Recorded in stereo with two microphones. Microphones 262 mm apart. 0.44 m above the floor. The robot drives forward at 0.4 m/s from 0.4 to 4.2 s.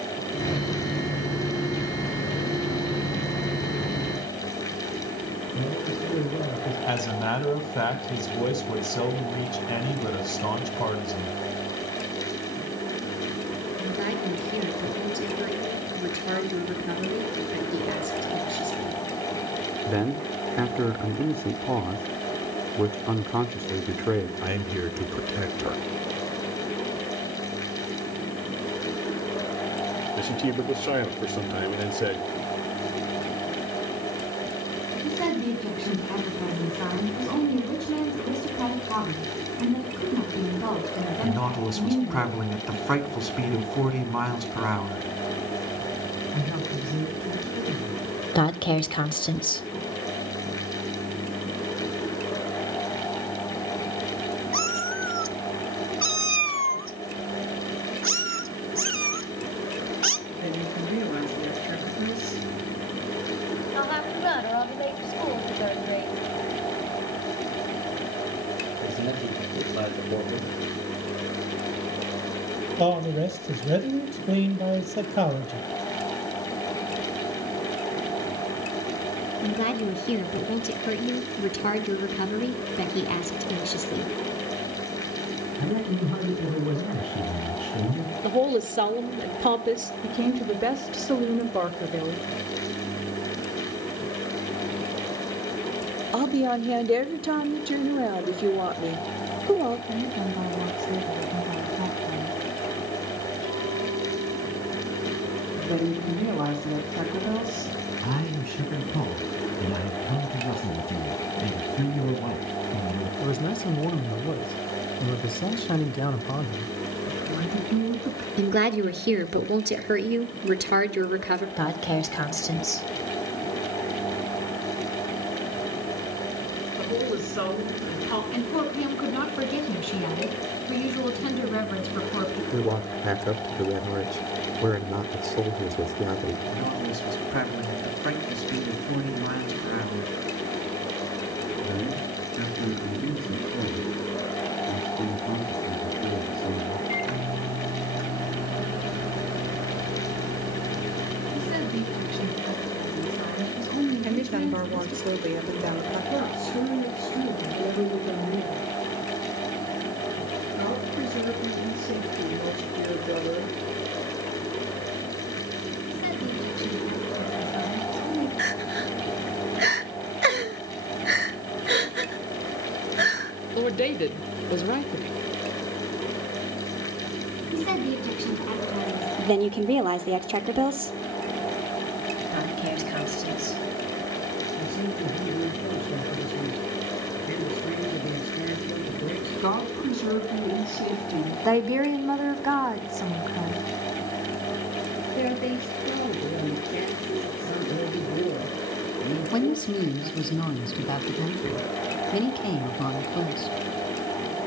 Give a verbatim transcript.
As a matter of fact, his voice would seldom reach any but a staunch partisan. And I am here to hold you for you, retard your recovery, he asked anxiously. Then, after an innocent pause, which unconsciously betrayed, I am here to protect her. Mister T-Bird was silent for some time and then said, "You said the Egyptian advertising sign was only a rich man's aristocratic hobby, and that it could not be indulged in a The Nautilus was traveling at the frightful speed of forty miles per hour. And how could they God cares, Constance. All the rest is readily explained by psychology. I'm glad you are here, but won't it hurt you, retard your recovery? Becky asked anxiously. I reckon you hardly ever was at a shooting match, stranger. The whole is solemn and pompous. He came to the best saloon of Barkerville. I'll be on hand every time you turn around if you want me. Go out. Senator Dunbar walks over to the entire platform. Then you realize you have Trackervilles? I am Shepherd Paul, and I have come to wrestle with you, and to free your wife from your... It was nice and warm in the woods, and with the sun shining down upon him. What am I to do with the... I'm glad you are here, but won't it hurt you? Retard your recovery? God cares, Constance. The whole is solemn and pomp. And poor Pam could not forget him, she added. Her usual tender reverence for poor people. They walked back up to the Red Arch, where a knot of soldiers was gathered. The Nautilus was traveling at the frightful speed of forty miles per hour. Then, after an innocent pause, which unconsciously betrayed someone, he said the Egyptian advertising sign was only... Henry Dunbar walked slowly up and down the platform. Stirring and stirring whenever we go near. God preserve you in safety, most dear brother. Lord David was ripening. He said the objection to advertising. Then you can realize the extractor bills? God cares, Constance. I seem to be very close after this week. And the streams are being scared toward the breaks. God preserve you in safety. Liberian Mother of God, someone cried. Fairbanks probably on the battlefield of Saint-Gervais War. When this news was noised about the country, many came upon the coast.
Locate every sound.
5.5 s a man speaking: 35° left (ahead or behind), 9.5 m
6.9 s a man speaking: 15° left (ahead or behind), 3.5 m
13.8 s a woman speaking: 45° right (ahead or behind), 6.5 m
19.9 s a man speaking: 10° right (ahead or behind), 0.9 m
24.4 s a man speaking: 10° right (ahead or behind), 0.8 m
30.2 s a man speaking: 15° right (ahead or behind), 1.2 m
35.0 s a woman speaking: centre (ahead or behind), 4 m
41.2 s a man speaking: centre (ahead or behind), 3 m
46.3 s a woman speaking: 55° right (ahead or behind), 3.5 m
48.4 s a woman speaking: 20° left (ahead or behind), 0.8 m
54.5 s a cat meowing: 50° right (ahead or behind), 0.7 m
60.3 s a woman speaking: 60° right (ahead or behind), 7.5 m
63.8 s a woman speaking: 15° left (ahead or behind), 3 m
68.8 s a man speaking: 80° right, 8 m
72.8 s a man speaking: 25° right (ahead or behind), 2.5 m
79.4 s a woman speaking: 25° left (ahead or behind), 1.0 m
85.6 s a man speaking: 60° right (ahead or behind), 3 m
88.2 s a woman speaking: 30° right (ahead or behind), 0.9 m
90.0 s a woman speaking: 10° right (ahead or behind), 1.0 m
96.1 s a woman speaking: 20° right (ahead or behind), 0.8 m
99.9 s a woman speaking: 30° right (ahead or behind), 3.5 m
103.4 s a clink: 85° right, 7.5 m
105.6 s a woman speaking: 15° right (ahead or behind), 4 m
108.0 s a man speaking: 35° left (ahead or behind), 3 m
113.2 s a man speaking: 20° left (ahead or behind), 0.9 m
117.1 s a woman speaking: 70° right (ahead or behind), 3.5 m
118.4 s a woman speaking: 40° right (ahead or behind), 1.1 m
121.6 s a woman speaking: 10° left (ahead or behind), 1.5 m
126.8 s a woman speaking: 75° right (ahead or behind), 5.5 m
128.3 s a woman speaking: 20° left (ahead or behind), 4.5 m
132.5 s a man speaking: 15° right (ahead or behind), 1.2 m
136.5 s a man speaking: 65° right (ahead or behind), 3.5 m
141.6 s a man speaking: 35° right (ahead or behind), 5.5 m
146.9 s a microwave: 70° right (ahead or behind), 2 m
151.3 s a woman speaking: 60° right (ahead or behind), 3 m
154.0 s a woman speaking: 30° right (ahead or behind), 1.3 m
156.1 s a woman speaking: 15° right (ahead or behind), 7 m
160.6 s a woman speaking: 50° right (ahead or behind), 8 m
165.9 s a woman speaking: 60° right (ahead or behind), 3 m
168.4 s crying: 40° right (ahead or behind), 1.0 m
173.6 s a woman speaking: 30° left (ahead or behind), 0.9 m
177.5 s a woman speaking: 75° right (ahead or behind), 4.5 m
179.2 s a woman speaking: 20° right (ahead or behind), 0.7 m
182.3 s a woman speaking: 35° right (ahead or behind), 2.5 m
184.6 s a man speaking: 35° left (ahead or behind), 8.5 m
189.4 s a woman speaking: 75° right (ahead or behind), 3.5 m
191.4 s a woman speaking: 10° right (ahead or behind), 1.2 m
195.2 s a woman speaking: 40° left (ahead or behind), 9.5 m
199.3 s a woman speaking: 20° left (ahead or behind), 1.2 m